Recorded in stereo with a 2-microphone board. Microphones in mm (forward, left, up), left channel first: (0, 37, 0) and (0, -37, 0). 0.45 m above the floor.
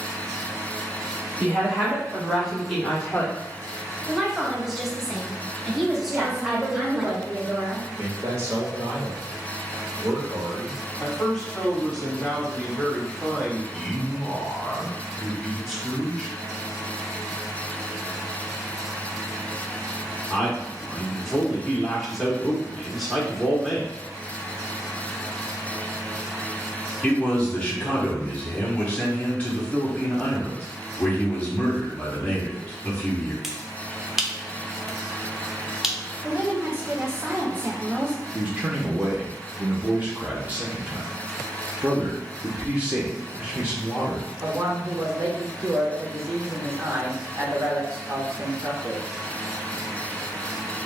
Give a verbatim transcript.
He had a habit of writing in italic. Well, my father was just the same, and he was just I believe like Theodora. Think that self-guided. Work hard. At first, Toad was endowed to be very kind. You are, repeated Scrooge. I, I mean, if only he lashes out openly in the sight of all men. It was the Chicago Museum which sent him to the Philippine Islands, where he was murdered by the natives a few years. The women had stood as silent sentinels. He was turning away when a voice cried a second time, "Brother, would you say, fetch me some water?" For one who was lately cured of a disease in his eye at the relics of Saint Tucker.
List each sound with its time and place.
1.4 s a woman speaking: 15° right (ahead or behind), 2 m; by 3.3 s 25° left (ahead or behind), 1.0 m
4.1 s a woman speaking: 5° right (ahead or behind), 2.0 m
6.1 s a woman speaking: 15° right (ahead or behind), 1.8 m
8.0 s a man speaking: 40° right (ahead or behind), 1.3 m
11.0 s a man speaking: centre (ahead or behind), 1.4 m
13.7 s a man speaking: centre (ahead or behind), 1.6 m
20.3 s a man speaking: centre (ahead or behind), 1.4 m
27.0 s a man speaking: 20° left (ahead or behind), 1.4 m
33.4 s a finger snap: 5° right (ahead or behind), 0.7 m
36.2 s a woman speaking: 35° right (ahead or behind), 1.2 m
38.3 s a man speaking: 25° right (ahead or behind), 0.8 m
44.4 s a man speaking: 35° right (ahead or behind), 1.0 m